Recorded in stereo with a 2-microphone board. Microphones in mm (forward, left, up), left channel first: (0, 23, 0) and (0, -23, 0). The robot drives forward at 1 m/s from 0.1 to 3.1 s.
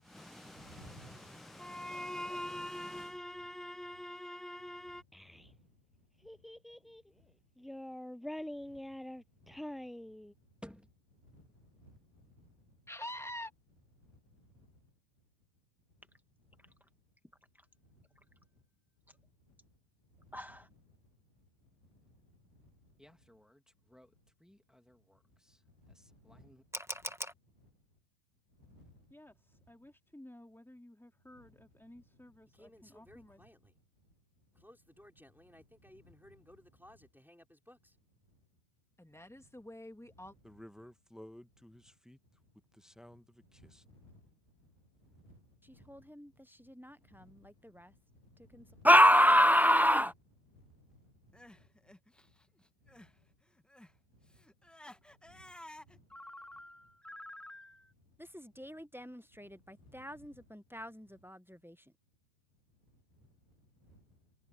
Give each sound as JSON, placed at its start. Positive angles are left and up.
{"t": 1.6, "sound": "a violin", "side_deg": 20}
{"t": 5.1, "sound": "a child speaking", "side_deg": -5}
{"t": 10.6, "sound": "a thud", "side_deg": -25}
{"t": 12.9, "sound": "a scream", "side_deg": 80}
{"t": 16.0, "sound": "a gasp", "side_deg": -40}
{"t": 23.0, "sound": "a man speaking", "side_deg": -10}
{"t": 26.7, "sound": "a camera shutter", "side_deg": -75}
{"t": 29.1, "sound": "a woman speaking", "side_deg": 55}
{"t": 32.5, "sound": "a man speaking", "side_deg": -45}
{"t": 39.0, "sound": "a woman speaking", "side_deg": 90}
{"t": 40.4, "sound": "a man speaking", "side_deg": -10}
{"t": 45.6, "sound": "a woman speaking", "side_deg": -50}
{"t": 48.9, "sound": "a scream", "side_deg": -35}
{"t": 51.3, "sound": "crying", "side_deg": 15}
{"t": 56.1, "sound": "a ringtone", "side_deg": 20}
{"t": 58.2, "sound": "a woman speaking", "side_deg": -55}